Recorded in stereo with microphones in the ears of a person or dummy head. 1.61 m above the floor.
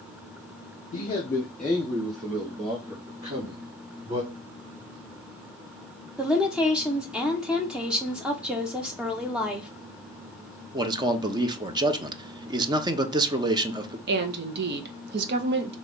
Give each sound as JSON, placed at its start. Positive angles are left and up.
{"t": 0.9, "sound": "a man speaking", "side_deg": 40, "distance_m": 0.6}
{"t": 6.2, "sound": "a woman speaking", "side_deg": -5, "distance_m": 0.7}
{"t": 10.7, "sound": "a man speaking", "side_deg": -20, "distance_m": 0.7}
{"t": 14.1, "sound": "a woman speaking", "side_deg": -55, "distance_m": 0.8}